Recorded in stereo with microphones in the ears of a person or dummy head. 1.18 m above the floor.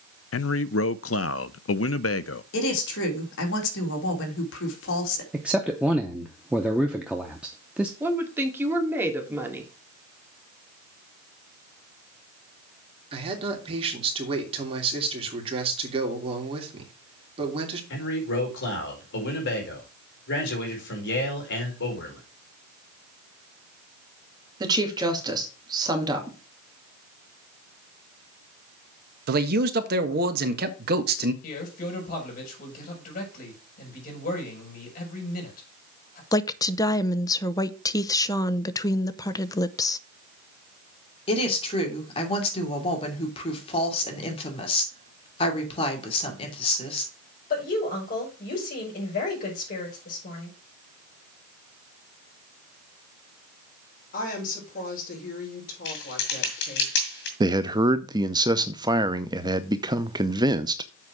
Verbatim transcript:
Henry Rowe Cloud, a Winnebago. It is true. I once knew a woman who proved false. Except at one end, where the roof had collapsed. This one would think you were made of money. I had not patience to wait till my sisters were dressed to go along with me, but went to... Henry Rowe Cloud, a Winnebago. Graduated from Yale and O W I R M. The Chief Justice summed up. So they used up their woods and kept goats and... Here, Fyodor Pavlovich will get up directly and begin worrying me every minute. Like to diamonds, her white teeth shone between the parted lips. It is true. I once knew a woman who proved false and infamous. I replied with some emphasis. But you, Uncle, you seem in very good spirits this morning. I am surprised to hear you talk like that, Kate. They had heard the incessant firing and had become convinced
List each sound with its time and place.
0.3 s a man speaking: 65° left (ahead or behind), 0.5 m
2.5 s a woman speaking: 70° left (ahead or behind), 2.5 m
5.3 s a man speaking: 10° right (ahead or behind), 0.7 m
8.0 s a woman speaking: 5° right (ahead or behind), 2.5 m
13.1 s a man speaking: 25° right (ahead or behind), 3 m
17.9 s a man speaking: 70° left (ahead or behind), 4.5 m
24.6 s a woman speaking: 20° right (ahead or behind), 2.5 m
29.3 s a man speaking: 50° right (ahead or behind), 1.4 m
31.4 s a man speaking: 55° left (ahead or behind), 5.5 m
36.3 s a woman speaking: 25° left (ahead or behind), 0.6 m
41.3 s a woman speaking: 35° left (ahead or behind), 2.5 m
47.5 s a woman speaking: 55° left (ahead or behind), 5 m
54.1 s a woman speaking: 55° left (ahead or behind), 5 m
55.9 s typing on a keyboard: 65° left (ahead or behind), 2 m
57.4 s a man speaking: 25° right (ahead or behind), 0.6 m